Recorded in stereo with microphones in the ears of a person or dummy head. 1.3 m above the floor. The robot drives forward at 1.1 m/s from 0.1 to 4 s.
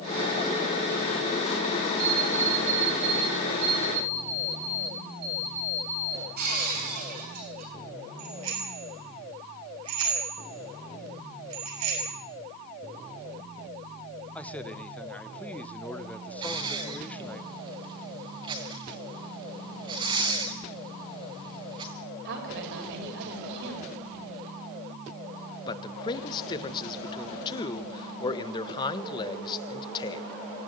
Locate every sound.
2.0 s an alarm clock: 70° right (ahead or behind), 9 m; by 6.3 s 60° right (ahead or behind), 10 m
6.4 s breaking glass: 50° right (ahead or behind), 7.5 m
8.2 s a bicycle bell: 80° right, 8.5 m
14.3 s a man speaking: 10° left (ahead or behind), 1.2 m
16.4 s a hiss: 25° right (ahead or behind), 3.5 m
22.2 s a woman speaking: 65° right (ahead or behind), 6 m
25.7 s a man speaking: 25° left (ahead or behind), 1.5 m